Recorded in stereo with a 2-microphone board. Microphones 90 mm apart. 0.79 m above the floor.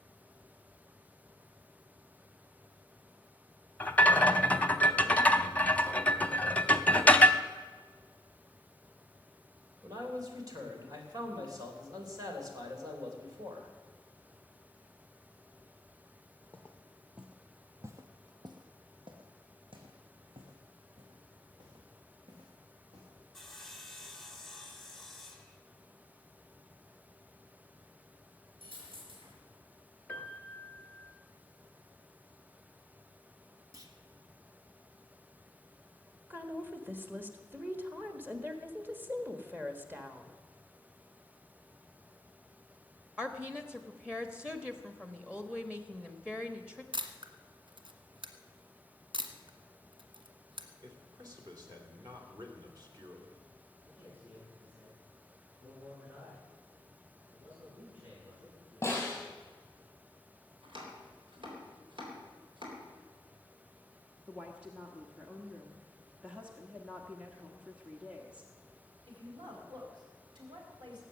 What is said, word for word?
When I was returned, I found myself as unsatisfied as I was before. I've gone over this list three times, and there isn't a single Ferris down. Our peanuts are prepared so different from the old way, making them very nutritious. If Chrysippus had not written obscurely. I can't see it, he said. No more than I. It wasn't a boot chain, was it? The wife did not leave her own room. The husband had not been at home for three days. If you love books, to what place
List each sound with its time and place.
3.8 s a rattle: 15° left (ahead or behind), 0.7 m
9.8 s a man speaking: 45° right (ahead or behind), 3 m
16.5 s footsteps: 15° left (ahead or behind), 1.4 m; by 23.2 s 80° right, 5.5 m
23.3 s sawing: 5° left (ahead or behind), 2.0 m
28.6 s a dropped coin: 90° right, 5 m
30.1 s a piano: 15° left (ahead or behind), 2 m
33.7 s a clunk: 40° right (ahead or behind), 1.6 m
36.3 s a woman speaking: 20° right (ahead or behind), 1.5 m
43.2 s a woman speaking: 10° right (ahead or behind), 1.2 m
46.9 s a camera shutter: 70° right (ahead or behind), 1.5 m
50.8 s a man speaking: 50° right (ahead or behind), 3 m
53.8 s a man speaking: 20° right (ahead or behind), 9 m
58.8 s a snare drum: 30° left (ahead or behind), 5.5 m
60.6 s chopping: 70° right (ahead or behind), 4 m
64.3 s a woman speaking: 10° right (ahead or behind), 1.3 m
69.0 s a woman speaking: 50° right (ahead or behind), 4.5 m